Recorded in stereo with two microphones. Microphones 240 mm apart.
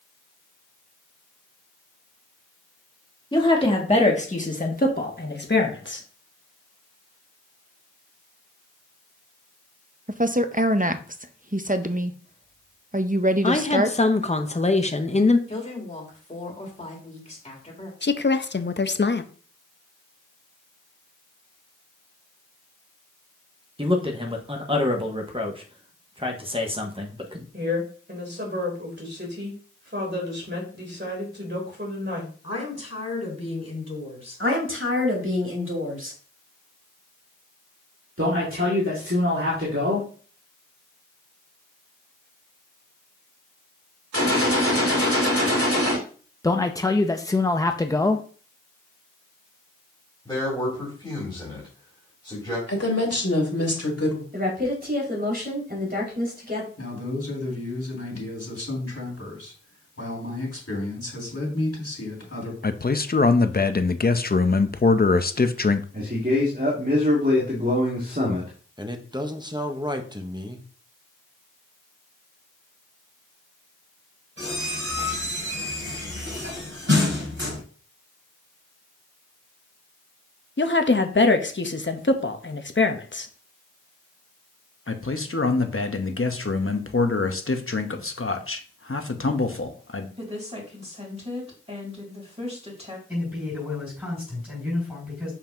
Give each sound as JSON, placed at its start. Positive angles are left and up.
{"t": 3.3, "sound": "a woman speaking", "side_deg": 20, "distance_m": 1.9}
{"t": 10.1, "sound": "a woman speaking", "side_deg": -35, "distance_m": 0.5}
{"t": 13.4, "sound": "a woman speaking", "side_deg": 30, "distance_m": 0.7}
{"t": 15.5, "sound": "a woman speaking", "side_deg": 25, "distance_m": 1.9}
{"t": 18.0, "sound": "a woman speaking", "side_deg": 50, "distance_m": 0.5}
{"t": 23.8, "sound": "a man speaking", "side_deg": -20, "distance_m": 1.0}
{"t": 27.5, "sound": "a woman speaking", "side_deg": -50, "distance_m": 3.0}
{"t": 32.4, "sound": "a woman speaking", "side_deg": 80, "distance_m": 3.0}
{"t": 34.4, "sound": "a woman speaking", "side_deg": -55, "distance_m": 2.0}
{"t": 38.2, "sound": "a man speaking", "side_deg": -60, "distance_m": 2.0}
{"t": 44.1, "sound": "a gunshot", "side_deg": -70, "distance_m": 1.9}
{"t": 46.4, "sound": "a man speaking", "side_deg": 15, "distance_m": 0.5}
{"t": 50.2, "sound": "a man speaking", "side_deg": 10, "distance_m": 3.5}
{"t": 52.7, "sound": "a woman speaking", "side_deg": 80, "distance_m": 2.5}
{"t": 54.3, "sound": "a woman speaking", "side_deg": -40, "distance_m": 3.5}
{"t": 56.8, "sound": "a man speaking", "side_deg": 70, "distance_m": 3.5}
{"t": 62.6, "sound": "a man speaking", "side_deg": 40, "distance_m": 0.5}
{"t": 65.9, "sound": "a man speaking", "side_deg": -35, "distance_m": 1.6}
{"t": 68.8, "sound": "a man speaking", "side_deg": -20, "distance_m": 0.8}
{"t": 74.4, "sound": "a squeak", "side_deg": -50, "distance_m": 4.5}
{"t": 80.6, "sound": "a woman speaking", "side_deg": 50, "distance_m": 0.8}
{"t": 84.9, "sound": "a man speaking", "side_deg": 60, "distance_m": 0.9}
{"t": 90.2, "sound": "a woman speaking", "side_deg": -25, "distance_m": 2.5}
{"t": 93.1, "sound": "a man speaking", "side_deg": -5, "distance_m": 5.5}